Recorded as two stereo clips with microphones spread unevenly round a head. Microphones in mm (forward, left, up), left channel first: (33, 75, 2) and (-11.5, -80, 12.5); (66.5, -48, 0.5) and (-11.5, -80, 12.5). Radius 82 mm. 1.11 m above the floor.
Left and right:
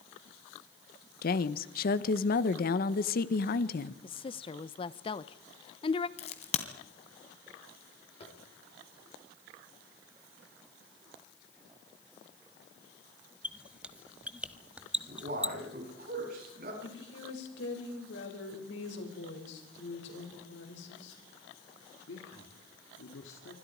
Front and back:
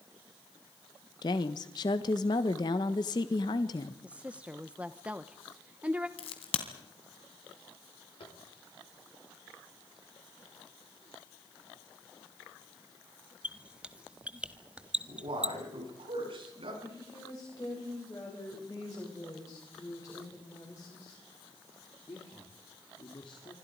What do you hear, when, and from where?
1.2 s a woman speaking: 60° left, 1.2 m
4.0 s a woman speaking: 120° left, 0.8 m
6.2 s a crack: 20° left, 2.5 m
8.2 s tapping: 20° left, 4 m
13.4 s a squeak: 165° right, 0.9 m
15.1 s a man speaking: 145° right, 9 m
16.8 s a woman speaking: 90° left, 6 m
22.1 s a man speaking: 75° left, 3 m